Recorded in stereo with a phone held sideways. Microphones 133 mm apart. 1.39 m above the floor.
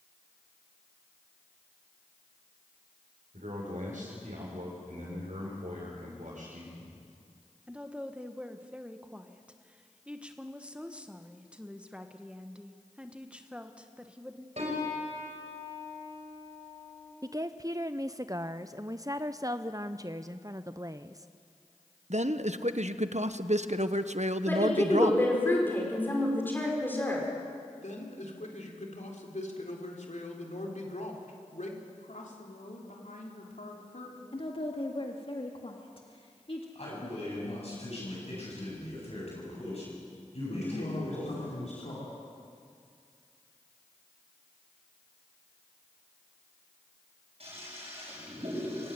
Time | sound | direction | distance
3.3 | a man speaking | 80° right | 5 m
7.7 | a woman speaking | 10° right (ahead or behind) | 1.1 m
14.6 | a piano | 60° right (ahead or behind) | 5.5 m
17.2 | a woman speaking | 25° right (ahead or behind) | 0.6 m
22.1 | a man speaking | 65° right (ahead or behind) | 1.0 m
24.5 | a woman speaking | 15° left (ahead or behind) | 5 m
27.8 | a man speaking | 70° left (ahead or behind) | 3.5 m
31.9 | a woman speaking | 80° left | 4 m
34.3 | a woman speaking | 45° left (ahead or behind) | 1.9 m
36.8 | a man speaking | 55° left (ahead or behind) | 9 m
40.5 | a man speaking | 65° left (ahead or behind) | 5 m
47.4 | a toilet flushing | 50° right (ahead or behind) | 8 m